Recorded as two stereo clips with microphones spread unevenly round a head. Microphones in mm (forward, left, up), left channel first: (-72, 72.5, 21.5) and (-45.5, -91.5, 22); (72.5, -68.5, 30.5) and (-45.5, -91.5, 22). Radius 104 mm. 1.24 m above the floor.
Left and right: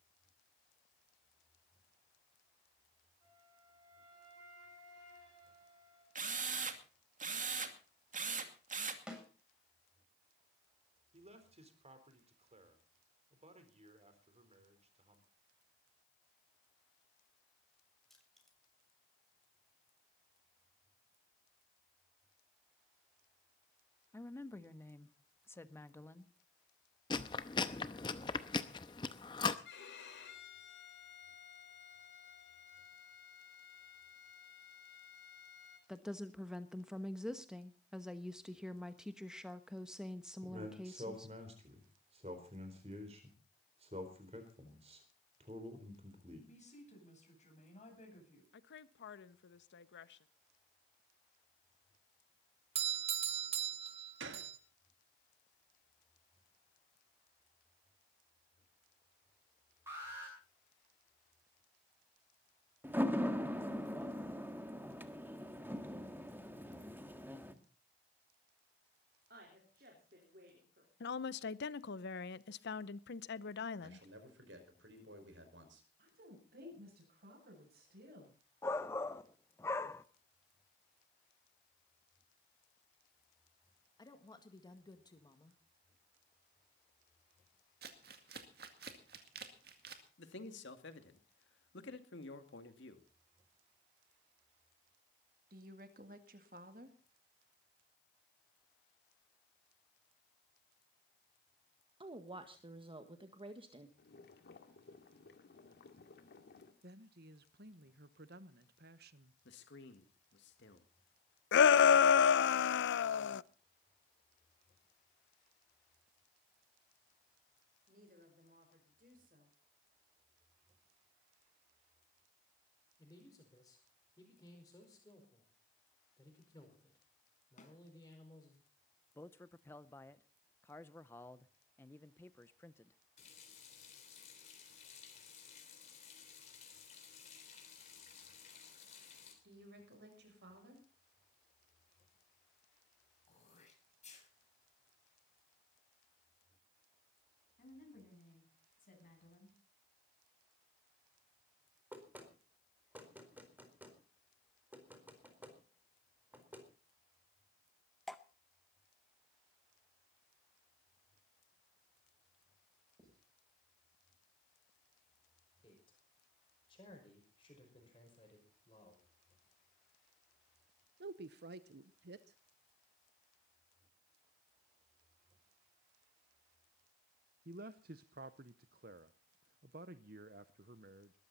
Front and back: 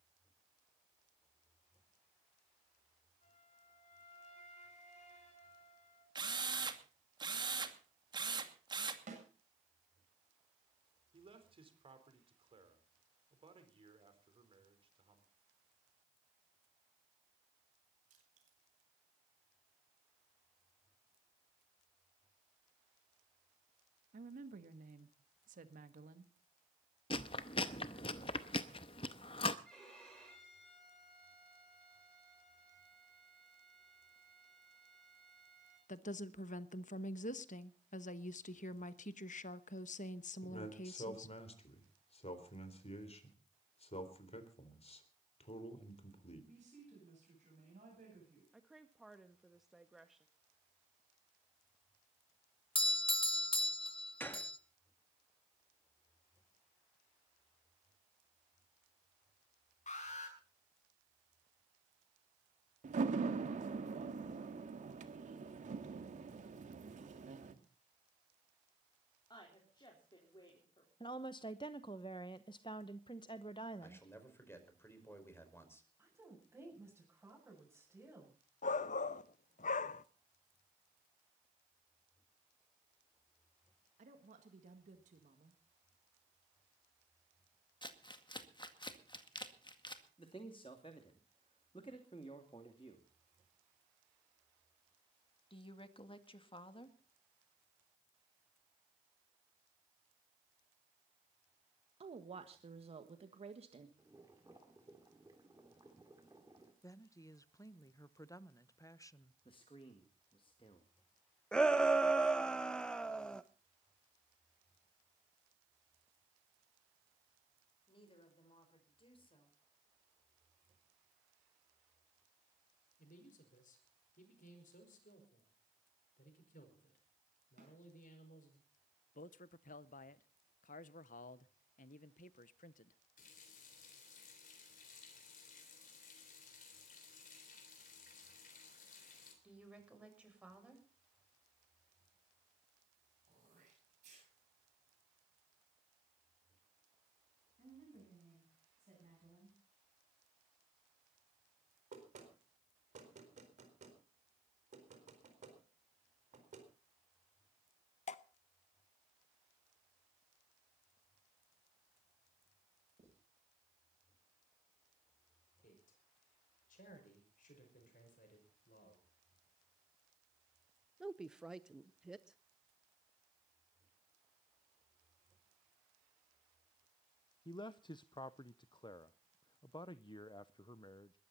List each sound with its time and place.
3.2 s a flute: 10° right, 4.5 m
6.2 s a drill: 120° right, 2.5 m
9.1 s a snare drum: 165° right, 7.5 m
11.1 s a man speaking: 130° right, 4 m
18.1 s crushing: 175° right, 7.5 m
24.1 s a woman speaking: 175° left, 1.4 m
27.1 s chewing: 40° left, 0.6 m
29.6 s a violin: 95° left, 3.5 m
35.9 s a woman speaking: 5° left, 1.0 m
40.4 s a man speaking: 20° right, 4 m
46.5 s a woman speaking: 140° left, 9.5 m
48.5 s a woman speaking: 100° left, 1.1 m
52.8 s a doorbell: 30° right, 1.1 m
54.2 s a gunshot: 60° right, 1.5 m
59.9 s an alarm: straight ahead, 7.5 m
62.8 s a door slam: 160° right, 1.7 m
69.3 s a woman speaking: 40° right, 4 m
71.0 s a woman speaking: 75° left, 0.8 m
73.8 s a man speaking: 60° right, 5.5 m
76.0 s a woman speaking: 95° right, 7.5 m
78.6 s a shout: 20° left, 0.6 m
84.0 s a woman speaking: 165° left, 2.0 m
87.8 s crumpling: 40° right, 2 m
90.2 s a man speaking: 75° left, 2 m
95.5 s a woman speaking: 30° right, 2.0 m
102.0 s a woman speaking: 140° right, 1.6 m
104.0 s boiling: 115° left, 2 m
106.8 s a woman speaking: 50° right, 1.1 m
109.5 s a man speaking: 75° left, 1.7 m
111.5 s a shout: 95° left, 0.6 m
117.9 s a woman speaking: 30° right, 4.5 m
123.0 s a man speaking: 25° left, 5 m
127.6 s a snare drum: 140° left, 4 m
129.2 s a man speaking: 20° left, 0.6 m
133.2 s a running tap: 40° left, 3.5 m
139.4 s a woman speaking: 90° right, 7.5 m
143.3 s throat clearing: 145° left, 8 m
147.6 s a woman speaking: 135° left, 9 m
151.9 s knocking: 160° right, 4.5 m
158.1 s dripping: 10° left, 0.5 m
163.0 s writing: 150° right, 7.5 m
165.6 s a man speaking: 30° left, 5.5 m
171.0 s a woman speaking: 85° right, 0.7 m
177.4 s a man speaking: 40° right, 0.6 m